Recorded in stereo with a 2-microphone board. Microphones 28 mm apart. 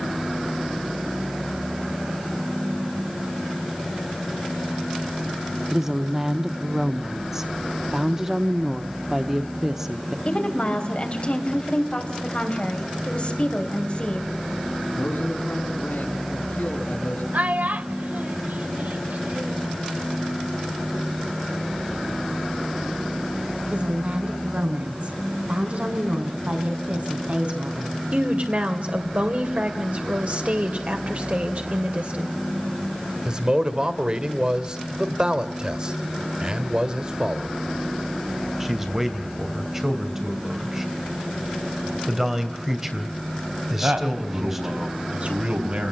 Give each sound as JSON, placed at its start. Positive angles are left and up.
{"t": 5.7, "sound": "a woman speaking", "side_deg": -20, "distance_m": 0.9}
{"t": 10.2, "sound": "a woman speaking", "side_deg": 45, "distance_m": 3.0}
{"t": 14.9, "sound": "a man speaking", "side_deg": 70, "distance_m": 5.0}
{"t": 17.3, "sound": "a child speaking", "side_deg": -70, "distance_m": 0.9}
{"t": 23.7, "sound": "a woman speaking", "side_deg": -45, "distance_m": 4.0}
{"t": 28.1, "sound": "a woman speaking", "side_deg": -55, "distance_m": 2.5}
{"t": 33.2, "sound": "a man speaking", "side_deg": -35, "distance_m": 1.6}
{"t": 38.6, "sound": "a man speaking", "side_deg": -10, "distance_m": 2.5}
{"t": 43.8, "sound": "a man speaking", "side_deg": -50, "distance_m": 3.5}